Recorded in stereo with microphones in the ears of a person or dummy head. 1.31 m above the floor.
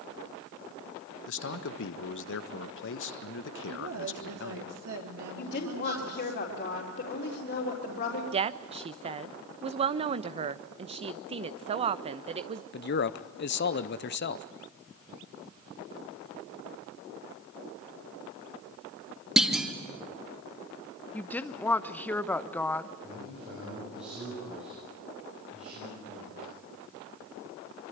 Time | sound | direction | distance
1.3 | a man speaking | 65° left (ahead or behind) | 1.4 m
3.7 | a woman speaking | 80° right | 2.5 m
5.4 | a woman speaking | 55° left (ahead or behind) | 3.5 m
8.3 | a woman speaking | 30° right (ahead or behind) | 0.8 m
12.7 | a man speaking | 50° left (ahead or behind) | 0.7 m
19.4 | a clunk | 5° right (ahead or behind) | 2.5 m
21.1 | a woman speaking | 10° left (ahead or behind) | 1.0 m
23.0 | a man speaking | 30° right (ahead or behind) | 9 m